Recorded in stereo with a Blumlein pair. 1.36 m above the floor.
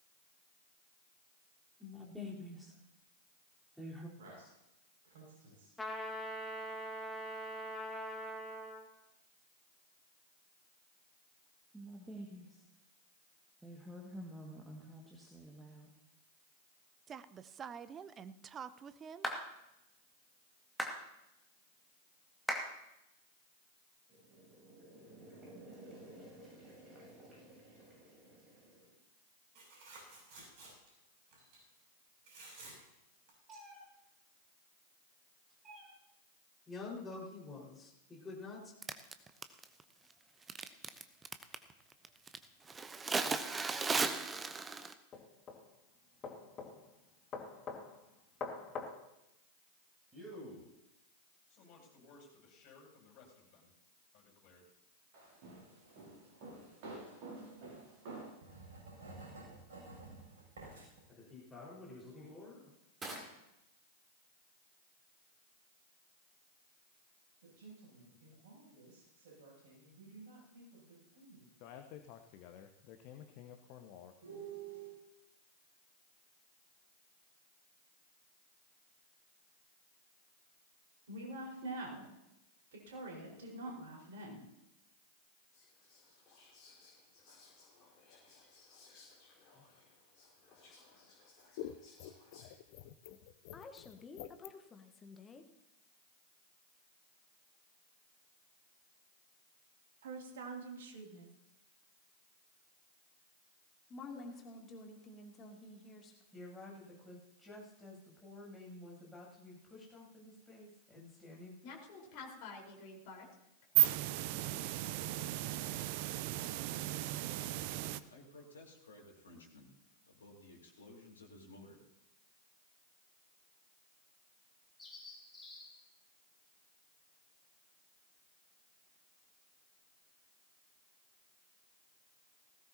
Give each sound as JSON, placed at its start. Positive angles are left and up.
{"t": 1.8, "sound": "a woman speaking", "azimuth_deg": -5, "distance_m": 4.0}
{"t": 4.2, "sound": "a man speaking", "azimuth_deg": -55, "distance_m": 6.5}
{"t": 5.8, "sound": "a trumpet", "azimuth_deg": 10, "distance_m": 1.9}
{"t": 11.7, "sound": "a woman speaking", "azimuth_deg": -5, "distance_m": 2.0}
{"t": 17.1, "sound": "a woman speaking", "azimuth_deg": -25, "distance_m": 0.7}
{"t": 19.2, "sound": "a clap", "azimuth_deg": 0, "distance_m": 2.0}
{"t": 24.1, "sound": "boiling", "azimuth_deg": -30, "distance_m": 8.5}
{"t": 29.6, "sound": "tearing paper", "azimuth_deg": -45, "distance_m": 7.0}
{"t": 33.5, "sound": "a cat meowing", "azimuth_deg": -25, "distance_m": 4.5}
{"t": 36.7, "sound": "a man speaking", "azimuth_deg": 15, "distance_m": 5.0}
{"t": 38.8, "sound": "a crack", "azimuth_deg": -15, "distance_m": 0.9}
{"t": 45.1, "sound": "knocking", "azimuth_deg": 25, "distance_m": 2.0}
{"t": 50.1, "sound": "a man speaking", "azimuth_deg": -20, "distance_m": 8.0}
{"t": 51.5, "sound": "a man speaking", "azimuth_deg": 40, "distance_m": 8.5}
{"t": 55.1, "sound": "footsteps", "azimuth_deg": -50, "distance_m": 7.0}
{"t": 58.4, "sound": "writing", "azimuth_deg": -60, "distance_m": 7.5}
{"t": 61.1, "sound": "a man speaking", "azimuth_deg": 10, "distance_m": 5.0}
{"t": 63.0, "sound": "crushing", "azimuth_deg": -15, "distance_m": 3.5}
{"t": 67.4, "sound": "a woman speaking", "azimuth_deg": -55, "distance_m": 8.0}
{"t": 71.6, "sound": "a man speaking", "azimuth_deg": 45, "distance_m": 1.0}
{"t": 74.2, "sound": "a piano", "azimuth_deg": -60, "distance_m": 10.0}
{"t": 81.1, "sound": "a woman speaking", "azimuth_deg": -60, "distance_m": 5.0}
{"t": 85.5, "sound": "whispering", "azimuth_deg": 30, "distance_m": 4.5}
{"t": 91.6, "sound": "scissors", "azimuth_deg": 50, "distance_m": 0.7}
{"t": 93.5, "sound": "a woman speaking", "azimuth_deg": 20, "distance_m": 1.3}
{"t": 100.0, "sound": "a woman speaking", "azimuth_deg": -60, "distance_m": 3.0}
{"t": 103.9, "sound": "a woman speaking", "azimuth_deg": 25, "distance_m": 3.0}
{"t": 106.3, "sound": "a woman speaking", "azimuth_deg": 5, "distance_m": 8.5}
{"t": 111.6, "sound": "a woman speaking", "azimuth_deg": 45, "distance_m": 4.5}
{"t": 113.8, "sound": "a hiss", "azimuth_deg": -45, "distance_m": 0.6}
{"t": 118.1, "sound": "a man speaking", "azimuth_deg": 70, "distance_m": 4.0}
{"t": 124.8, "sound": "a bird", "azimuth_deg": 10, "distance_m": 7.0}